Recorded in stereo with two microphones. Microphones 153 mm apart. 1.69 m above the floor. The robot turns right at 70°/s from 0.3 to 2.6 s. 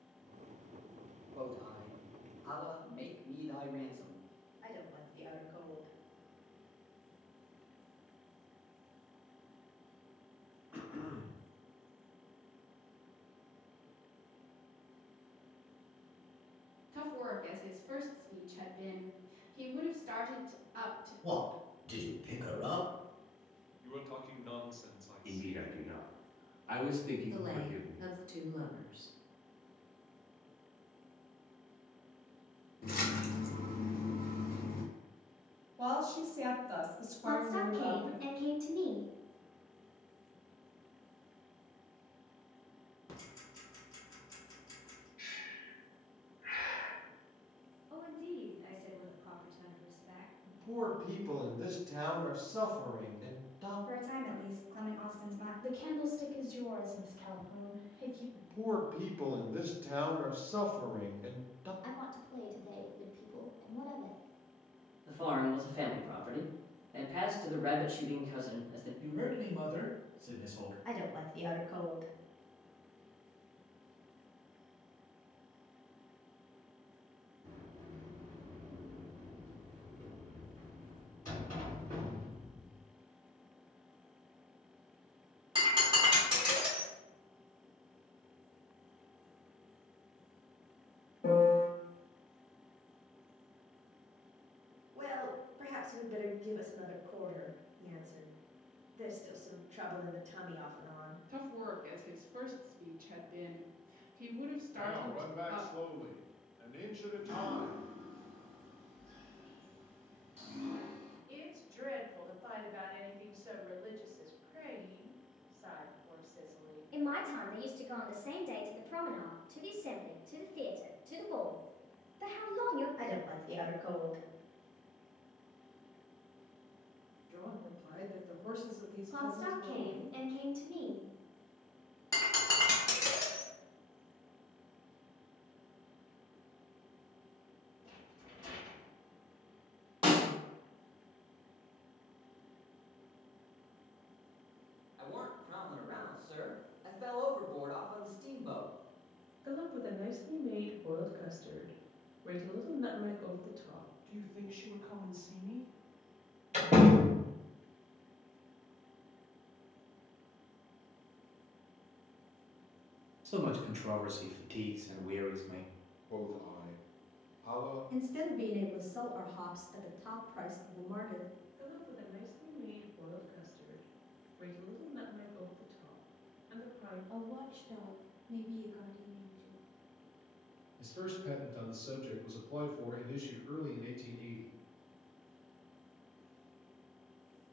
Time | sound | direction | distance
1.4 | a man speaking | 70° right | 0.7 m
4.6 | a woman speaking | 65° right (ahead or behind) | 1.5 m
10.7 | throat clearing | 10° right (ahead or behind) | 0.7 m
16.9 | a woman speaking | 70° right (ahead or behind) | 1.5 m
21.2 | a man speaking | 40° right (ahead or behind) | 1.2 m
23.8 | a man speaking | centre (ahead or behind) | 0.7 m
25.2 | a man speaking | 70° right (ahead or behind) | 1.0 m
27.3 | a woman speaking | 60° right (ahead or behind) | 0.9 m
32.8 | a splash | 70° left (ahead or behind) | 0.6 m
35.8 | a woman speaking | 20° right (ahead or behind) | 0.9 m
37.2 | a woman speaking | 75° right (ahead or behind) | 1.2 m
43.1 | ticking | 20° left (ahead or behind) | 0.9 m
45.2 | breathing | 70° left (ahead or behind) | 0.6 m
47.9 | a woman speaking | 30° right (ahead or behind) | 0.6 m
50.5 | a man speaking | 20° right (ahead or behind) | 1.4 m
53.9 | a woman speaking | 65° right (ahead or behind) | 1.4 m
55.6 | a woman speaking | 75° right (ahead or behind) | 1.5 m
58.4 | a man speaking | 10° right (ahead or behind) | 0.6 m
61.8 | a woman speaking | 30° left (ahead or behind) | 0.5 m
65.1 | a man speaking | 25° right (ahead or behind) | 1.4 m
69.0 | a man speaking | 65° right (ahead or behind) | 1.8 m
70.8 | a woman speaking | 5° left (ahead or behind) | 0.8 m
77.4 | a sliding door | 55° right (ahead or behind) | 2.0 m
85.5 | breaking glass | 30° right (ahead or behind) | 1.3 m
91.2 | a piano | 75° left (ahead or behind) | 0.7 m
95.0 | a woman speaking | 50° right (ahead or behind) | 0.9 m
101.3 | a woman speaking | 65° right (ahead or behind) | 0.6 m
104.7 | a man speaking | centre (ahead or behind) | 0.8 m
107.1 | dripping | 10° right (ahead or behind) | 1.8 m
111.3 | a woman speaking | 20° right (ahead or behind) | 1.0 m
116.9 | a man speaking | 60° right (ahead or behind) | 1.0 m
123.0 | a woman speaking | 20° right (ahead or behind) | 0.8 m
127.3 | a woman speaking | 60° right (ahead or behind) | 1.0 m
129.1 | a woman speaking | 35° right (ahead or behind) | 0.9 m
132.1 | breaking glass | 20° left (ahead or behind) | 0.8 m
137.8 | a rattle | 25° right (ahead or behind) | 1.7 m
140.0 | a snare drum | 30° right (ahead or behind) | 1.2 m
145.0 | a man speaking | 30° right (ahead or behind) | 0.9 m
149.4 | a woman speaking | 25° right (ahead or behind) | 0.8 m
154.1 | a woman speaking | 55° right (ahead or behind) | 1.9 m
156.5 | a door slam | 50° right (ahead or behind) | 0.9 m
163.2 | a man speaking | 45° right (ahead or behind) | 0.6 m
166.1 | a man speaking | 80° left | 0.6 m
167.9 | a woman speaking | 10° right (ahead or behind) | 1.1 m
171.6 | a woman speaking | 45° right (ahead or behind) | 1.9 m
177.1 | a woman speaking | 40° right (ahead or behind) | 0.7 m
180.8 | a man speaking | 70° right (ahead or behind) | 1.9 m